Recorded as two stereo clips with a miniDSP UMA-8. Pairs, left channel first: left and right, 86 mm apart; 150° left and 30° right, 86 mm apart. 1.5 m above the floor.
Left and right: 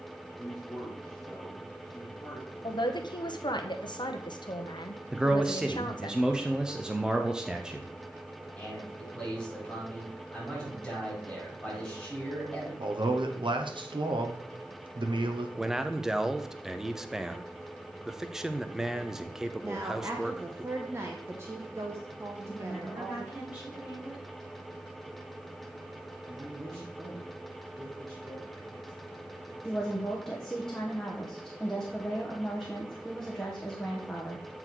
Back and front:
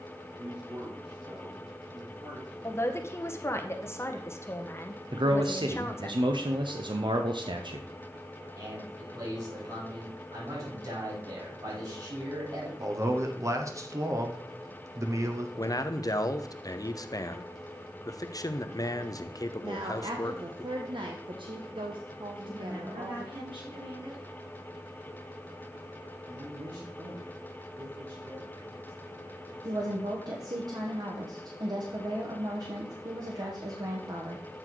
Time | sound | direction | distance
0.4 | a man speaking | straight ahead | 3 m
2.6 | a man speaking | 95° left | 0.7 m
5.1 | a man speaking | 10° right | 0.6 m
8.6 | a man speaking | 10° left | 4 m
12.8 | a man speaking | 80° right | 0.9 m
15.6 | a man speaking | 175° right | 0.6 m
19.6 | a woman speaking | 30° right | 0.8 m
22.4 | a woman speaking | 10° right | 3.5 m
26.3 | a man speaking | 30° right | 1.8 m
29.6 | a woman speaking | 5° left | 1.1 m